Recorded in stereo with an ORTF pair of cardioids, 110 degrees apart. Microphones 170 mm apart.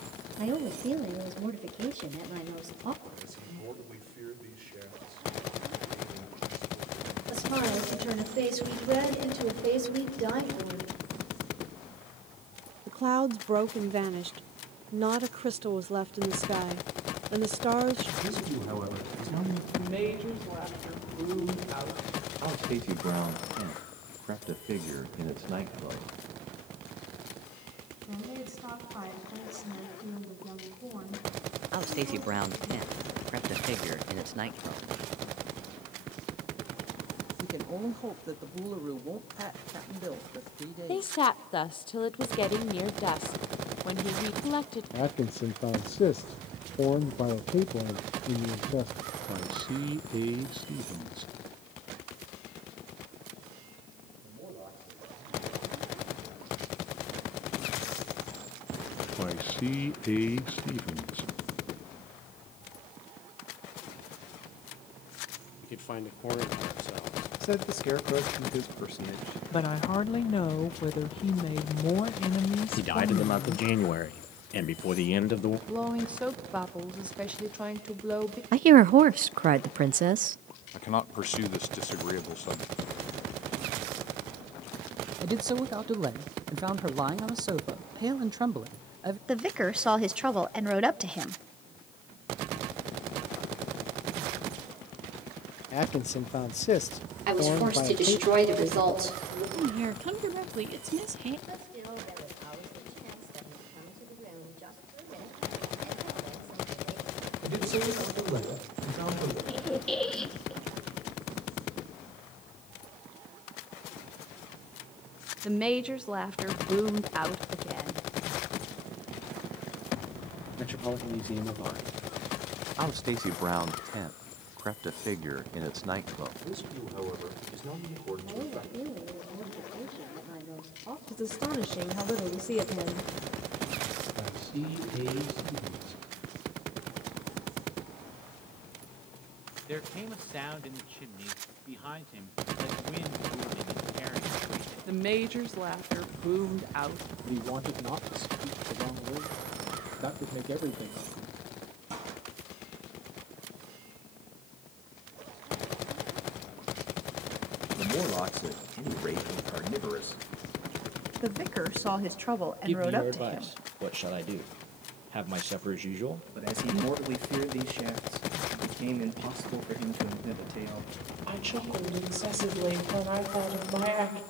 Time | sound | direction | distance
0.4 | a woman speaking | 45° right | 3 m
3.0 | a man speaking | 55° right | 6.5 m
7.3 | a woman speaking | 70° right | 6 m
12.9 | a woman speaking | 35° right | 0.6 m
18.2 | a man speaking | 65° right | 10 m
19.7 | a woman speaking | 45° right | 6 m
22.4 | a man speaking | 50° right | 2 m
28.1 | a woman speaking | 20° right | 6.5 m
31.7 | a man speaking | 55° right | 0.7 m
37.4 | a woman speaking | 20° right | 2.5 m
40.9 | a woman speaking | 30° left | 1.1 m
44.9 | a man speaking | 35° left | 0.6 m
49.3 | a man speaking | 25° right | 1.0 m
54.2 | a man speaking | 60° right | 10 m
59.2 | a man speaking | 10° left | 1.1 m
65.6 | a man speaking | 50° left | 1.0 m
67.4 | a man speaking | 65° left | 1.6 m
69.5 | a woman speaking | 35° left | 1.0 m
72.8 | a man speaking | 60° left | 1.1 m
75.7 | a woman speaking | 5° right | 2.0 m
78.5 | a woman speaking | 50° right | 0.5 m
80.7 | a man speaking | 45° left | 0.7 m
85.2 | a man speaking | 20° right | 0.8 m
89.3 | a woman speaking | 5° right | 1.0 m
95.7 | a man speaking | 40° left | 0.8 m
97.3 | a woman speaking | 60° right | 5 m
99.5 | a woman speaking | 40° right | 0.9 m
101.5 | a woman speaking | 45° right | 6.5 m
107.4 | a man speaking | 70° right | 7 m
109.4 | a squeak | 5° left | 1.9 m
115.4 | a woman speaking | 5° right | 1.3 m
120.6 | a man speaking | 10° left | 3 m
122.8 | a man speaking | 20° right | 0.7 m
126.4 | a man speaking | 30° right | 6 m
128.2 | a woman speaking | 20° right | 5 m
131.1 | a woman speaking | 5° left | 3 m
134.2 | a man speaking | 65° right | 9.5 m
139.7 | a man speaking | 10° right | 2 m
144.9 | a woman speaking | 65° right | 0.7 m
147.2 | a man speaking | 30° right | 2 m
151.9 | a gunshot | 40° right | 8.5 m
157.8 | a man speaking | 10° left | 2 m
161.2 | a woman speaking | 10° right | 2 m
162.7 | a man speaking | 40° right | 1.4 m
166.3 | a man speaking | 50° right | 2 m
171.3 | a woman speaking | 35° right | 8 m